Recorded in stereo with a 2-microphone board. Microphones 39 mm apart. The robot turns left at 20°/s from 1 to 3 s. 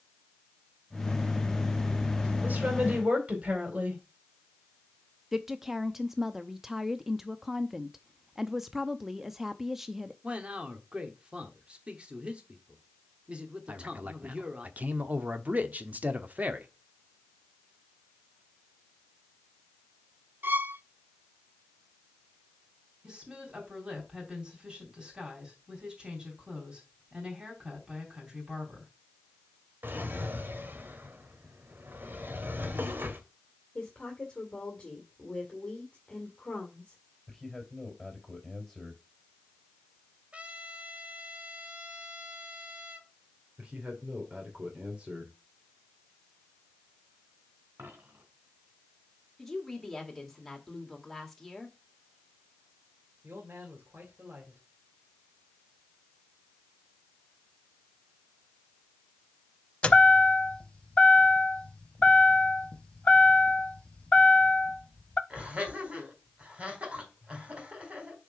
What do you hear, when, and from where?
2.4 s a woman speaking: 50° right (ahead or behind), 4 m; by 4.0 s 40° right (ahead or behind), 4 m
5.3 s a woman speaking: 5° right (ahead or behind), 0.6 m
10.2 s a man speaking: 30° right (ahead or behind), 1.8 m
13.7 s a man speaking: 45° right (ahead or behind), 1.1 m
20.4 s a violin: 60° right (ahead or behind), 0.6 m
23.0 s a woman speaking: 25° right (ahead or behind), 4 m
29.8 s a drawer: 65° right (ahead or behind), 1.3 m
33.8 s a woman speaking: 30° left (ahead or behind), 2 m
37.3 s a man speaking: 5° left (ahead or behind), 3 m
40.3 s a trumpet: 35° right (ahead or behind), 1.3 m
43.6 s a man speaking: 35° right (ahead or behind), 2.5 m
47.8 s a dropped coin: 85° right, 3 m
49.4 s a woman speaking: 5° left (ahead or behind), 2 m
53.2 s a man speaking: 70° right (ahead or behind), 2.5 m
59.8 s a chime: 30° left (ahead or behind), 0.7 m
65.3 s laughter: 35° right (ahead or behind), 4.5 m